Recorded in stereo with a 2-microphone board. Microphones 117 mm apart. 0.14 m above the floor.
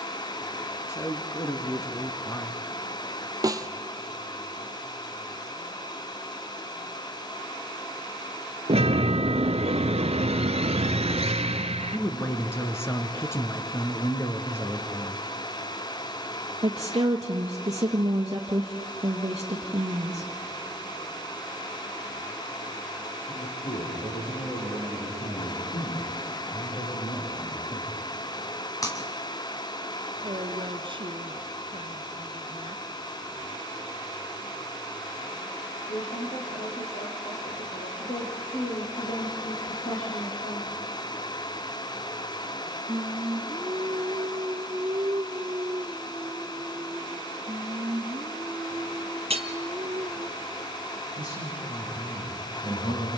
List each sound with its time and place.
0.9 s a man speaking: 25° left (ahead or behind), 1.1 m
3.4 s a snare drum: 30° right (ahead or behind), 0.9 m
8.7 s a chime: 60° right (ahead or behind), 0.8 m
11.9 s a man speaking: 20° left (ahead or behind), 2 m
16.6 s a woman speaking: 35° right (ahead or behind), 1.8 m
23.3 s a man speaking: 45° left (ahead or behind), 8.5 m
28.8 s breaking glass: 30° left (ahead or behind), 3 m
30.2 s a woman speaking: 45° right (ahead or behind), 1.6 m
35.9 s a woman speaking: 70° left (ahead or behind), 5 m
38.0 s a woman speaking: 65° left (ahead or behind), 4 m
42.9 s singing: 30° right (ahead or behind), 1.1 m
49.3 s hammering: 60° right (ahead or behind), 1.4 m
51.2 s a man speaking: 40° left (ahead or behind), 9 m